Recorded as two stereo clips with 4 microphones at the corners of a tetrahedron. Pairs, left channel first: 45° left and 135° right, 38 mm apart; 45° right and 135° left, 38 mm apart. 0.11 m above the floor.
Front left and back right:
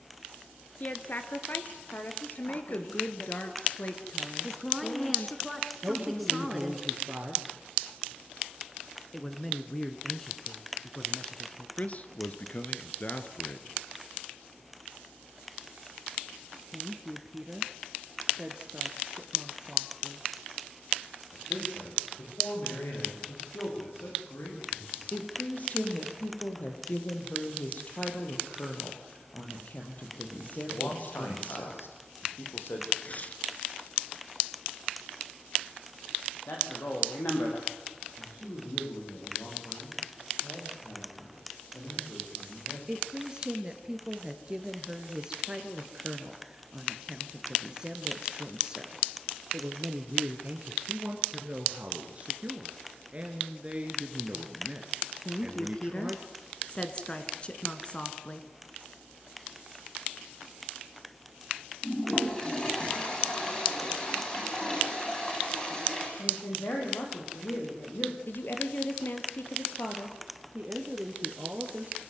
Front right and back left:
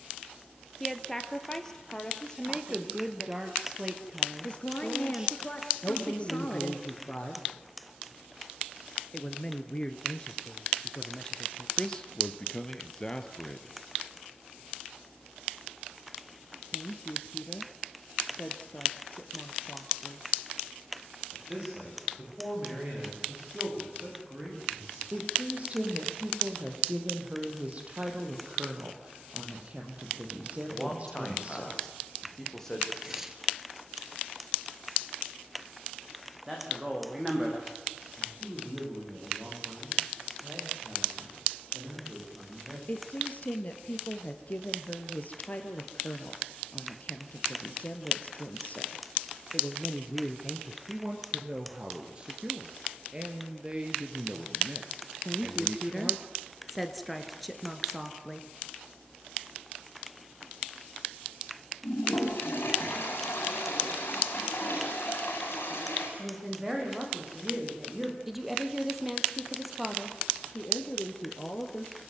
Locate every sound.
0.8 s a woman speaking: 45° left, 1.6 m; by 3.4 s 15° left, 3 m
2.4 s a woman speaking: 75° left, 2.5 m
4.4 s a woman speaking: 40° right, 1.5 m
5.8 s a man speaking: 95° right, 3 m
9.1 s a man speaking: 20° right, 1.4 m
11.8 s a man speaking: 15° left, 1.6 m
16.7 s a woman speaking: 70° right, 1.7 m
21.3 s a man speaking: 70° left, 9.5 m
25.1 s a woman speaking: 85° left, 4 m
30.7 s a man speaking: 35° left, 5 m
33.0 s tearing paper: 60° left, 1.5 m
36.5 s a man speaking: 55° left, 6.5 m
38.2 s a man speaking: 65° left, 9.5 m
42.9 s a woman speaking: 70° right, 2 m
49.5 s a man speaking: 140° right, 1.8 m
50.9 s a man speaking: 175° right, 1.9 m
55.2 s a woman speaking: 45° left, 1.7 m
61.8 s a toilet flushing: 30° right, 8 m
66.2 s a woman speaking: 55° left, 6.5 m
68.3 s a woman speaking: 50° left, 2.5 m
70.5 s a woman speaking: 95° right, 2 m